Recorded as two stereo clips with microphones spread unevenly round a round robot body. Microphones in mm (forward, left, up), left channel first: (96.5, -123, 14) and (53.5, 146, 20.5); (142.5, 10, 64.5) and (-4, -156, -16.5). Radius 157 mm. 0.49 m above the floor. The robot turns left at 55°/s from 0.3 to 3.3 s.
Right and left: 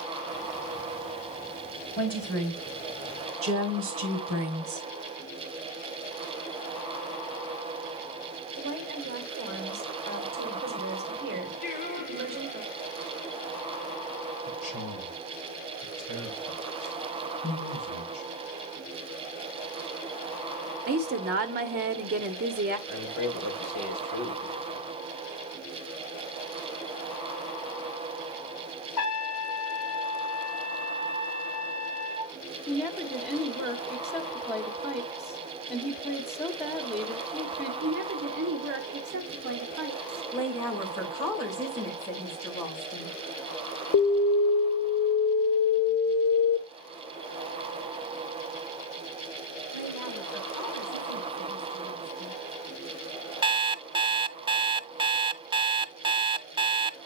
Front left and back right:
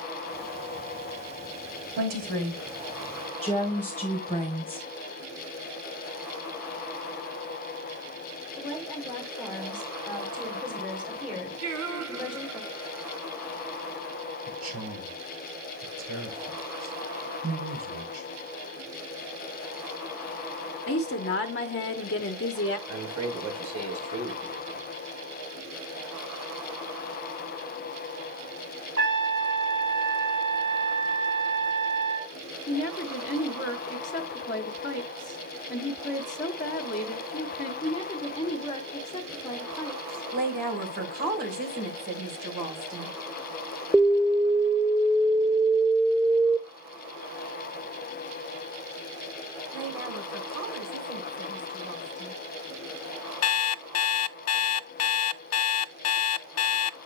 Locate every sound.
2.0 s a woman speaking: 145° right, 2.5 m; by 4.9 s 140° left, 2.5 m
8.6 s a woman speaking: 155° left, 2 m
11.6 s singing: 145° right, 1.5 m
14.5 s a man speaking: 130° right, 7.5 m
20.9 s a woman speaking: 85° left, 0.9 m
22.9 s a man speaking: 140° right, 6 m
29.0 s a trumpet: 125° right, 5 m
32.7 s a woman speaking: 10° left, 1.2 m
37.8 s a woman speaking: 135° left, 1.1 m
40.3 s a woman speaking: 160° right, 2.5 m
43.9 s an alarm: 65° right, 1.2 m
49.7 s a woman speaking: 120° right, 4.5 m
53.4 s an alarm clock: 25° left, 0.5 m